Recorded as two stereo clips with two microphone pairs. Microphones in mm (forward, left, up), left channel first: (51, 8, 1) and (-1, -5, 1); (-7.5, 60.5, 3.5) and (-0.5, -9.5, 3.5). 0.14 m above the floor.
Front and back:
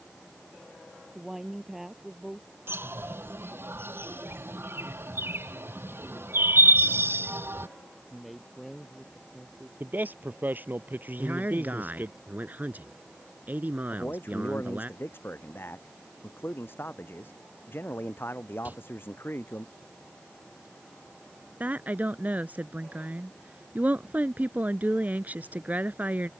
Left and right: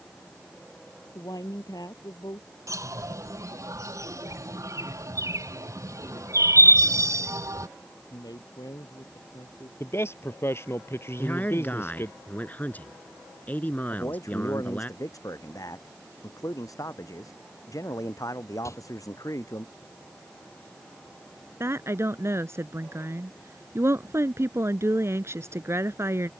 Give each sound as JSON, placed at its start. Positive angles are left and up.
{"t": 1.1, "sound": "a woman speaking", "azimuth_deg": 110}
{"t": 2.7, "sound": "a bird", "azimuth_deg": -125}
{"t": 8.1, "sound": "a man speaking", "azimuth_deg": 105}
{"t": 9.8, "sound": "a man speaking", "azimuth_deg": 145}
{"t": 11.2, "sound": "a man speaking", "azimuth_deg": 150}
{"t": 13.9, "sound": "a man speaking", "azimuth_deg": 60}
{"t": 18.6, "sound": "a microwave", "azimuth_deg": 140}
{"t": 21.6, "sound": "a woman speaking", "azimuth_deg": -120}